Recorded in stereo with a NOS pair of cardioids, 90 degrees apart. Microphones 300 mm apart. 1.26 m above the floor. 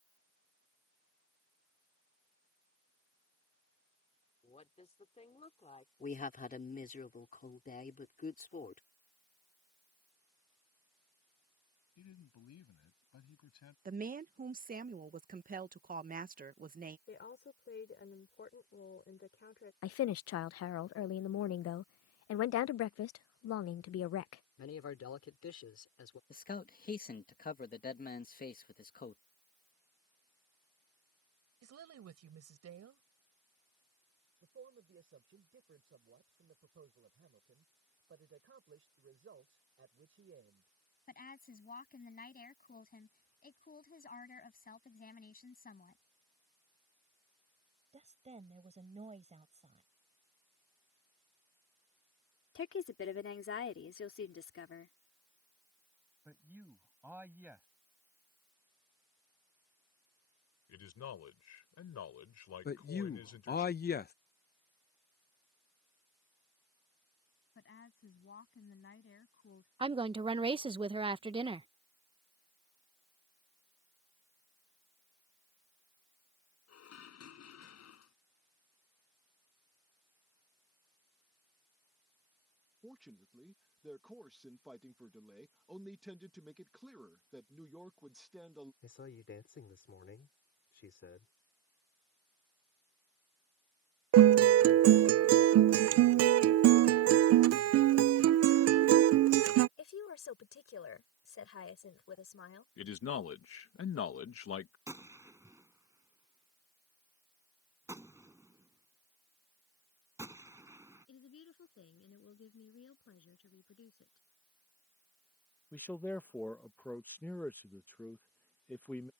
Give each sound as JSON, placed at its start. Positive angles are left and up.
{"t": 4.4, "sound": "a woman speaking", "azimuth_deg": 20}
{"t": 6.0, "sound": "a man speaking", "azimuth_deg": 30}
{"t": 12.0, "sound": "a man speaking", "azimuth_deg": 65}
{"t": 13.8, "sound": "a woman speaking", "azimuth_deg": -30}
{"t": 17.1, "sound": "a woman speaking", "azimuth_deg": 40}
{"t": 19.8, "sound": "a woman speaking", "azimuth_deg": 55}
{"t": 24.6, "sound": "a man speaking", "azimuth_deg": 60}
{"t": 26.3, "sound": "a man speaking", "azimuth_deg": 30}
{"t": 31.6, "sound": "a woman speaking", "azimuth_deg": -60}
{"t": 34.4, "sound": "a man speaking", "azimuth_deg": -45}
{"t": 41.1, "sound": "a woman speaking", "azimuth_deg": 30}
{"t": 47.9, "sound": "a woman speaking", "azimuth_deg": -25}
{"t": 52.5, "sound": "a woman speaking", "azimuth_deg": 45}
{"t": 56.2, "sound": "a man speaking", "azimuth_deg": -5}
{"t": 60.7, "sound": "a man speaking", "azimuth_deg": 65}
{"t": 62.6, "sound": "a man speaking", "azimuth_deg": 35}
{"t": 67.5, "sound": "a woman speaking", "azimuth_deg": 45}
{"t": 69.8, "sound": "a woman speaking", "azimuth_deg": -20}
{"t": 76.7, "sound": "dishes clattering", "azimuth_deg": 60}
{"t": 82.8, "sound": "a man speaking", "azimuth_deg": -5}
{"t": 88.8, "sound": "a man speaking", "azimuth_deg": 40}
{"t": 94.1, "sound": "a guitar", "azimuth_deg": -60}
{"t": 99.8, "sound": "a woman speaking", "azimuth_deg": 50}
{"t": 102.8, "sound": "a man speaking", "azimuth_deg": 50}
{"t": 104.9, "sound": "a gunshot", "azimuth_deg": -10}
{"t": 111.1, "sound": "a woman speaking", "azimuth_deg": 50}
{"t": 115.7, "sound": "a man speaking", "azimuth_deg": 5}